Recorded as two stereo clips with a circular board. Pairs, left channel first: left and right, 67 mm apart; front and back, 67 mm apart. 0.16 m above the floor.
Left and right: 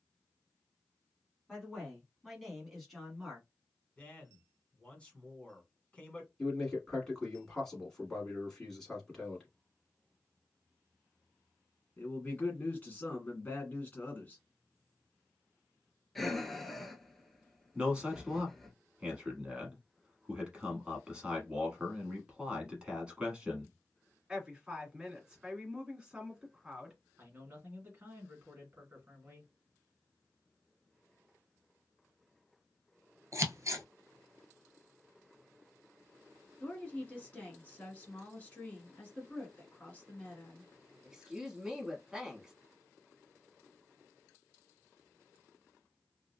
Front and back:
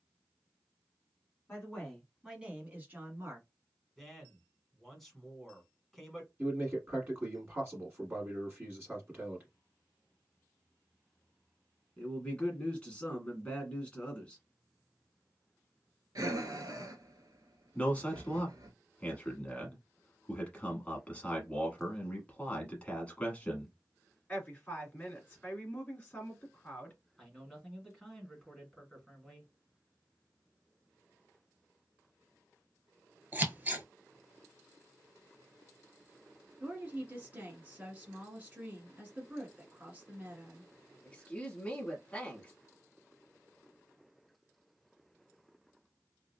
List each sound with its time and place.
1.5 s a man speaking: 15° left, 1.2 m; by 3.5 s 175° right, 1.6 m
4.0 s a man speaking: 80° left, 1.1 m
6.4 s a man speaking: 165° left, 1.4 m
12.0 s a man speaking: 55° left, 1.6 m
16.1 s breathing: straight behind, 0.6 m
17.8 s a man speaking: 35° right, 1.1 m
24.3 s a woman speaking: 25° right, 1.9 m
27.2 s a man speaking: 85° right, 1.9 m
33.3 s scissors: 120° right, 0.8 m
36.6 s a woman speaking: 135° left, 1.3 m
41.0 s a woman speaking: 30° right, 1.1 m